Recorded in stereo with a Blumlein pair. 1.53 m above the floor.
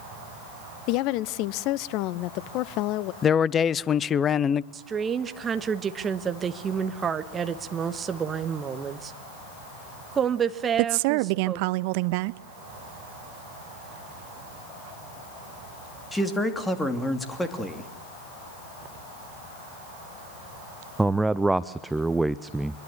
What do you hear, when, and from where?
0.9 s a woman speaking: 40° left, 0.7 m
3.2 s a man speaking: 20° left, 0.6 m
4.7 s a woman speaking: 20° right, 1.4 m
10.8 s a woman speaking: 45° right, 0.6 m
16.1 s a man speaking: 10° left, 2.5 m
21.0 s a man speaking: 5° right, 0.6 m